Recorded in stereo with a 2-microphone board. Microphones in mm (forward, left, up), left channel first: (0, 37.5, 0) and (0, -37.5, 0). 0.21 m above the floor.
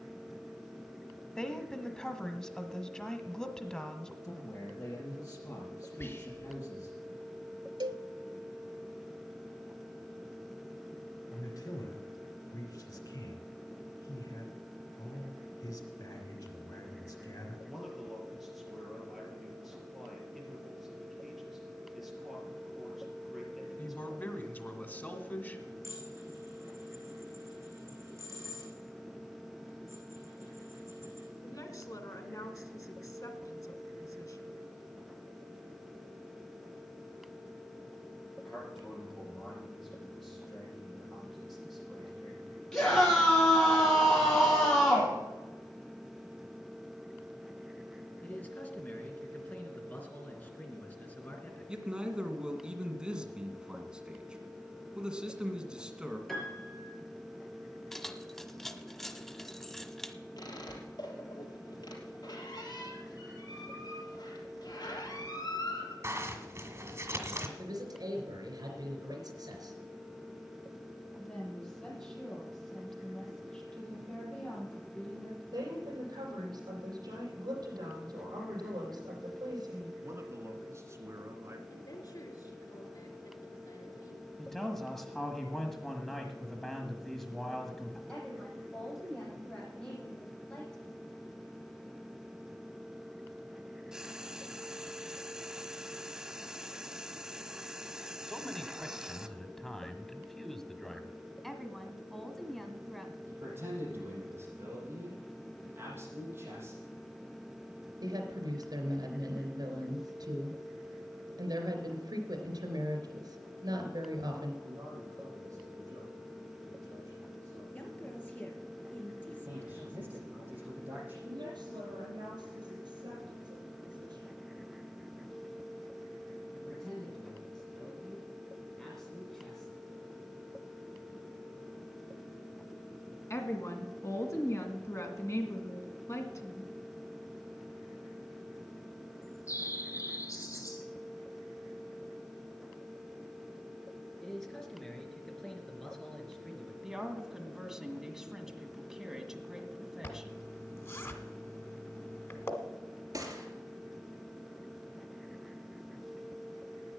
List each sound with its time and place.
1.4 s a woman speaking: 10° left (ahead or behind), 1.2 m
4.2 s a man speaking: 40° left (ahead or behind), 5 m
6.0 s whispering: 35° left (ahead or behind), 1.4 m
7.8 s a cowbell: 75° right (ahead or behind), 0.6 m
11.3 s a man speaking: 60° left (ahead or behind), 2.5 m
17.7 s a man speaking: centre (ahead or behind), 4.5 m
23.8 s a man speaking: 25° left (ahead or behind), 1.7 m
25.8 s dishes clattering: 40° right (ahead or behind), 8.5 m
31.4 s a woman speaking: 50° left (ahead or behind), 1.7 m
38.4 s a man speaking: centre (ahead or behind), 6.5 m
42.7 s a scream: 10° left (ahead or behind), 7.5 m
48.2 s a man speaking: 25° left (ahead or behind), 2.5 m
51.7 s a man speaking: 10° right (ahead or behind), 2 m
56.3 s a piano: 5° left (ahead or behind), 4.5 m
57.9 s keys jangling: 5° left (ahead or behind), 0.9 m
60.4 s a squeak: 70° left (ahead or behind), 3 m
66.0 s a zipper: 40° right (ahead or behind), 1.8 m
67.6 s a man speaking: 65° right (ahead or behind), 4 m
71.2 s a woman speaking: 10° left (ahead or behind), 5 m
75.5 s a woman speaking: 65° right (ahead or behind), 6.5 m
80.0 s a man speaking: 40° right (ahead or behind), 2.0 m
81.7 s a woman speaking: 65° left (ahead or behind), 3.5 m
84.4 s a man speaking: 5° left (ahead or behind), 1.4 m
88.1 s a woman speaking: 10° left (ahead or behind), 8.5 m
93.9 s frying: 10° right (ahead or behind), 0.8 m
98.3 s a man speaking: 5° left (ahead or behind), 1.0 m
101.4 s a woman speaking: 5° left (ahead or behind), 1.3 m
103.3 s a man speaking: 30° right (ahead or behind), 6.5 m
108.0 s a woman speaking: 65° right (ahead or behind), 3 m
114.6 s a man speaking: 40° right (ahead or behind), 7.5 m
117.7 s a woman speaking: 25° left (ahead or behind), 3 m
119.5 s a man speaking: 25° right (ahead or behind), 8.5 m
121.2 s a woman speaking: 75° right (ahead or behind), 6 m
126.5 s a man speaking: 5° left (ahead or behind), 2.5 m
133.3 s a woman speaking: 40° left (ahead or behind), 2.0 m
139.2 s a bird: 45° left (ahead or behind), 1.6 m
144.2 s a man speaking: 10° left (ahead or behind), 3 m
146.8 s a woman speaking: 5° right (ahead or behind), 1.8 m
150.0 s a zipper: 40° left (ahead or behind), 1.3 m
153.1 s a gunshot: 55° right (ahead or behind), 3 m